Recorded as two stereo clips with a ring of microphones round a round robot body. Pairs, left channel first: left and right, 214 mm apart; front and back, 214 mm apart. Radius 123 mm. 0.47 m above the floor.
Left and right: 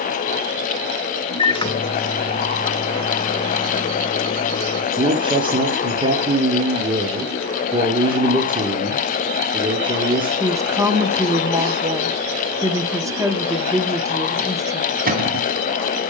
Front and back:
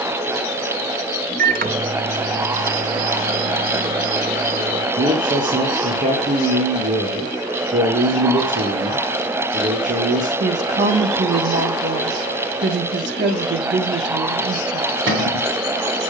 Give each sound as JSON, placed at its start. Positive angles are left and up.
{"t": 1.4, "sound": "a microwave", "azimuth_deg": 150, "distance_m": 0.8}
{"t": 5.0, "sound": "a man speaking", "azimuth_deg": -150, "distance_m": 1.7}
{"t": 10.4, "sound": "a woman speaking", "azimuth_deg": -160, "distance_m": 1.2}
{"t": 15.1, "sound": "a cupboard door", "azimuth_deg": -140, "distance_m": 2.0}